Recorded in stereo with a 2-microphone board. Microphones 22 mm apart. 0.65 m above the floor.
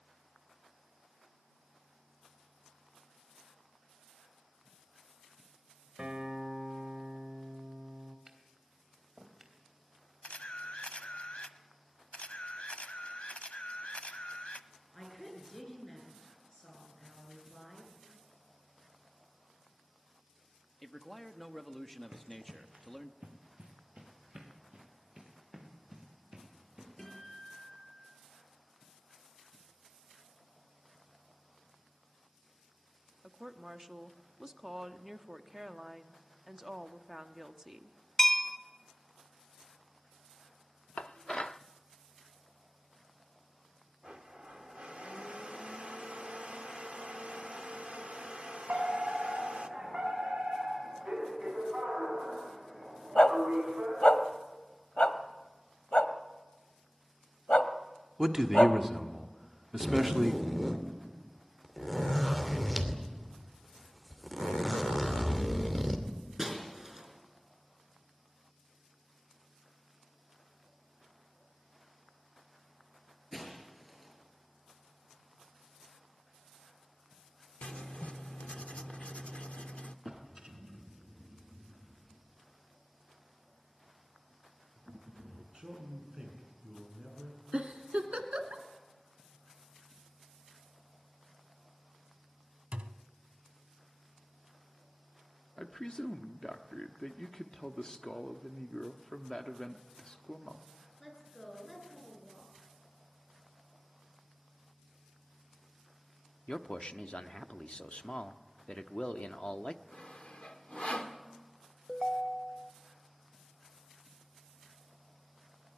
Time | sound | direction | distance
6.0 | a guitar | 40° right (ahead or behind) | 2.5 m
8.3 | tapping | 15° right (ahead or behind) | 3 m
10.2 | a camera shutter | 70° left (ahead or behind) | 0.9 m
14.9 | a woman speaking | 30° left (ahead or behind) | 9.5 m
20.8 | a man speaking | 20° left (ahead or behind) | 1.1 m
22.1 | running footsteps | 75° right (ahead or behind) | 2.5 m
27.0 | a guitar | 25° left (ahead or behind) | 8 m
33.2 | a woman speaking | 30° right (ahead or behind) | 1.2 m
38.2 | a bell | 20° left (ahead or behind) | 0.9 m
41.0 | dishes clattering | 50° left (ahead or behind) | 0.5 m
44.0 | a blender | 65° right (ahead or behind) | 1.3 m
48.7 | a fire alarm | 55° right (ahead or behind) | 8 m
53.1 | a dog barking | 70° left (ahead or behind) | 1.3 m
58.2 | a man speaking | 25° right (ahead or behind) | 1.4 m
59.8 | a zipper | centre (ahead or behind) | 2.5 m
66.4 | breaking glass | 25° right (ahead or behind) | 4.5 m
73.3 | breaking glass | 5° right (ahead or behind) | 7 m
77.6 | writing | 70° left (ahead or behind) | 1.0 m
80.0 | a drawer | 45° right (ahead or behind) | 3.5 m
85.5 | a man speaking | 40° right (ahead or behind) | 6.5 m
87.5 | a giggle | 65° right (ahead or behind) | 2 m
92.7 | a thud | 60° right (ahead or behind) | 0.8 m
95.6 | a man speaking | 40° left (ahead or behind) | 1.0 m
101.0 | a woman speaking | 20° left (ahead or behind) | 8 m
106.5 | a man speaking | 55° left (ahead or behind) | 1.0 m
109.9 | sawing | 60° left (ahead or behind) | 1.8 m
111.9 | a ringtone | 35° left (ahead or behind) | 1.2 m